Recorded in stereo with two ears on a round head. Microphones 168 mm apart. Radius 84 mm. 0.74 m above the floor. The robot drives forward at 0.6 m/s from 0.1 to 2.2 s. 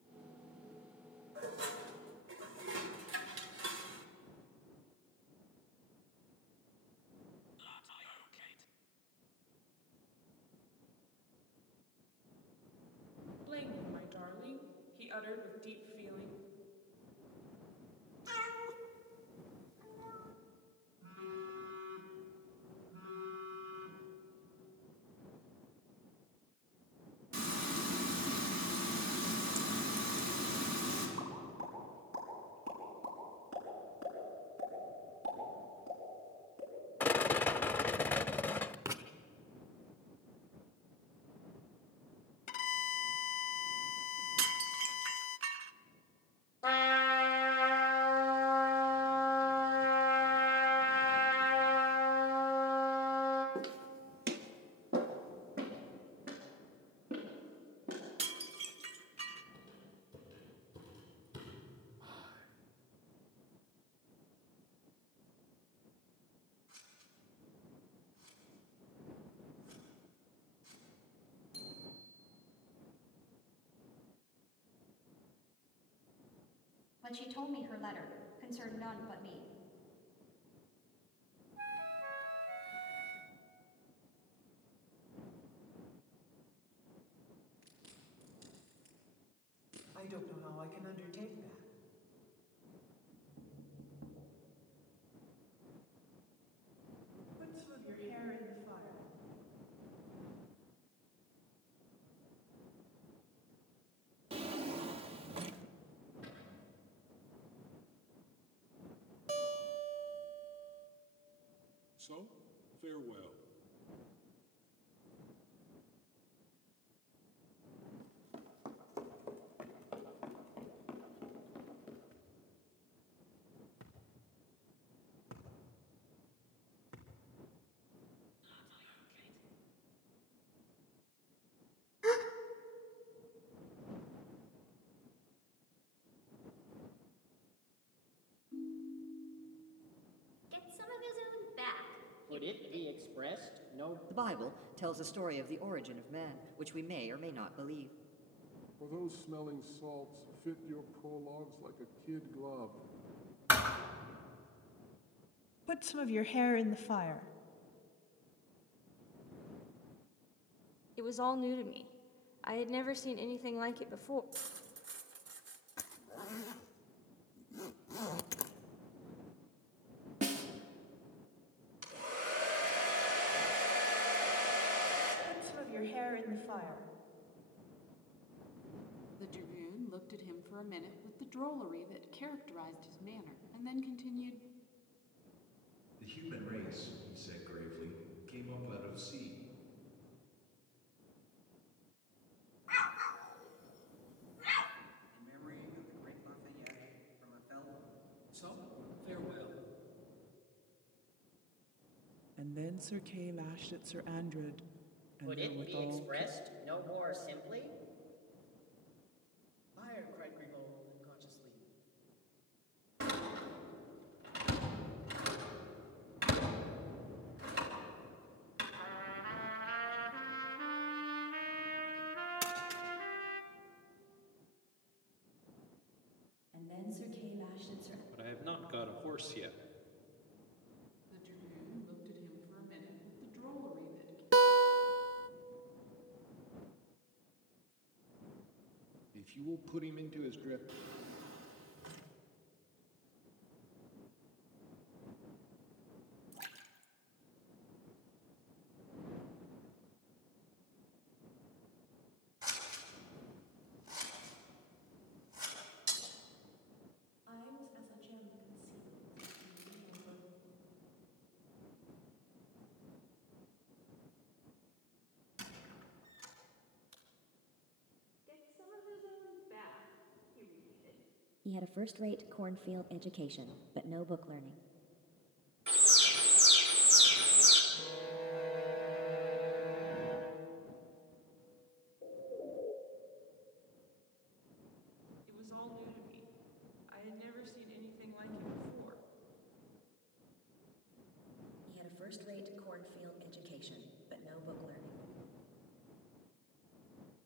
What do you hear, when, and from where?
1.4 s dishes clattering: 60° right (ahead or behind), 2 m; by 4.0 s 70° right (ahead or behind), 1.9 m
7.6 s whispering: 30° left (ahead or behind), 0.8 m
13.5 s a woman speaking: 35° right (ahead or behind), 3.5 m
18.2 s a cat meowing: 20° right (ahead or behind), 1.9 m
21.0 s a phone buzzing: 80° right, 7 m
27.3 s frying: 50° right (ahead or behind), 4.5 m
31.2 s a pop: 85° right, 7 m
37.0 s a rattle: 10° left (ahead or behind), 0.5 m
38.9 s writing: 15° right (ahead or behind), 1.0 m
42.5 s a violin: 45° left (ahead or behind), 0.5 m
44.4 s dishes clattering: 75° right (ahead or behind), 0.6 m
46.6 s a trumpet: 15° left (ahead or behind), 3 m
53.5 s footsteps: 15° right (ahead or behind), 0.9 m; by 58.0 s 45° right (ahead or behind), 7 m
58.2 s dishes clattering: 35° right (ahead or behind), 1.3 m
59.5 s a squeak: 20° right (ahead or behind), 7 m
62.0 s whispering: 25° right (ahead or behind), 0.6 m
66.7 s scissors: 80° right, 7.5 m
71.5 s a bicycle bell: 35° right (ahead or behind), 7.5 m
77.0 s a woman speaking: centre (ahead or behind), 5 m
81.6 s a flute: 55° right (ahead or behind), 0.9 m
87.6 s chewing: 75° right (ahead or behind), 7 m
90.0 s a woman speaking: 10° right (ahead or behind), 4 m
93.1 s knocking: 70° right (ahead or behind), 3 m
97.4 s a woman speaking: 75° right (ahead or behind), 4 m
104.3 s a drawer: 30° right (ahead or behind), 0.7 m
106.2 s a cupboard door: 65° right (ahead or behind), 7.5 m
109.3 s a guitar: 45° right (ahead or behind), 1.4 m
111.9 s a man speaking: 35° right (ahead or behind), 1.2 m
118.0 s running footsteps: 45° right (ahead or behind), 1.3 m; by 122.0 s 10° left (ahead or behind), 4.5 m
122.1 s a thud: 75° right (ahead or behind), 3.5 m
128.4 s whispering: 35° right (ahead or behind), 3.5 m
132.0 s a gasp: 5° right (ahead or behind), 1.6 m
138.5 s a ringtone: 75° right (ahead or behind), 6.5 m
140.5 s a woman speaking: 70° right (ahead or behind), 3 m
142.3 s a man speaking: 25° right (ahead or behind), 1.0 m
144.1 s a woman speaking: 35° right (ahead or behind), 0.7 m
148.8 s a man speaking: 15° right (ahead or behind), 0.7 m
153.5 s a thud: 10° right (ahead or behind), 2 m
155.7 s a woman speaking: 35° left (ahead or behind), 0.6 m
161.0 s a woman speaking: 15° left (ahead or behind), 0.6 m
164.3 s cutlery clinking: 70° right (ahead or behind), 1.2 m
165.8 s a zipper: 15° left (ahead or behind), 0.5 m
170.2 s a snare drum: 40° right (ahead or behind), 2 m
171.8 s a hair dryer: 45° right (ahead or behind), 4 m
175.3 s a woman speaking: 10° right (ahead or behind), 2.5 m
179.2 s a woman speaking: 15° left (ahead or behind), 1.4 m
186.0 s a man speaking: 45° right (ahead or behind), 7.5 m
192.7 s an explosion: 40° left (ahead or behind), 0.8 m
195.1 s a man speaking: 75° right (ahead or behind), 5 m
196.7 s a finger snap: 55° right (ahead or behind), 3.5 m
198.3 s a man speaking: 75° right (ahead or behind), 5 m
202.4 s a woman speaking: 45° right (ahead or behind), 0.6 m
205.2 s a man speaking: 55° right (ahead or behind), 2.5 m
209.8 s a man speaking: 65° right (ahead or behind), 3.5 m
213.0 s a door slam: 55° right (ahead or behind), 3.5 m
218.8 s a trumpet: 50° right (ahead or behind), 1.7 m
222.4 s crumpling: 80° right, 3 m
226.5 s a woman speaking: 40° right (ahead or behind), 5.5 m
228.1 s a man speaking: 40° right (ahead or behind), 1.8 m
231.1 s a woman speaking: 55° right (ahead or behind), 4.5 m
234.3 s a guitar: 70° right (ahead or behind), 0.6 m
239.1 s a man speaking: 40° right (ahead or behind), 1.1 m
240.7 s a drawer: 75° right (ahead or behind), 1.3 m
246.3 s a splash: 35° right (ahead or behind), 1.2 m
252.4 s scissors: 20° right (ahead or behind), 5 m
255.9 s breaking glass: 70° right (ahead or behind), 3.5 m
257.3 s a woman speaking: 40° right (ahead or behind), 4 m
259.2 s crushing: 55° right (ahead or behind), 5 m
265.4 s a squeak: 80° right, 4 m
266.9 s a crack: 35° right (ahead or behind), 3.5 m
268.3 s a woman speaking: 15° right (ahead or behind), 3 m
271.4 s a woman speaking: 30° right (ahead or behind), 0.5 m
275.7 s an alarm: 35° right (ahead or behind), 3 m
277.7 s a violin: centre (ahead or behind), 5 m
282.0 s a bird: 40° left (ahead or behind), 0.9 m
285.3 s a woman speaking: 65° right (ahead or behind), 3.5 m
291.7 s a woman speaking: 70° right (ahead or behind), 4 m